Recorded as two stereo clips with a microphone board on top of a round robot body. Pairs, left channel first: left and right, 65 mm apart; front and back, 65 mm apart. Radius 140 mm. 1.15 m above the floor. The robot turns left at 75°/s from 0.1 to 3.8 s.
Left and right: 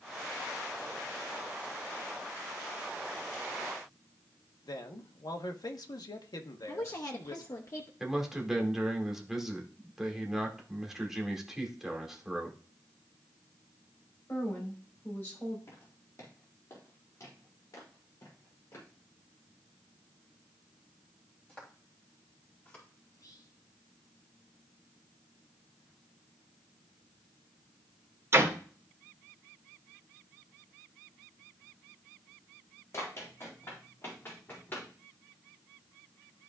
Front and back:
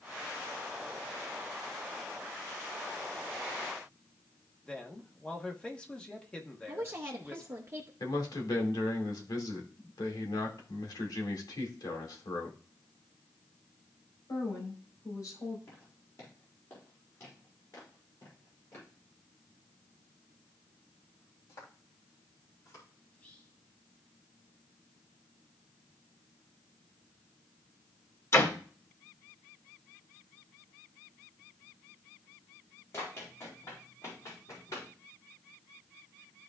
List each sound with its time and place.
4.7 s a man speaking: 75° left, 1.1 m
6.7 s a woman speaking: 130° left, 0.8 m
8.0 s a man speaking: 5° right, 2 m
14.3 s a woman speaking: 30° left, 4 m
15.7 s footsteps: 45° left, 4 m; by 18.9 s 50° left, 6.5 m
21.5 s footsteps: 20° left, 3 m; by 22.8 s 25° left, 4 m
23.1 s whispering: 65° left, 4.5 m
28.3 s a door slam: 45° right, 2.5 m
32.9 s running footsteps: 50° left, 4 m; by 34.9 s 30° left, 5 m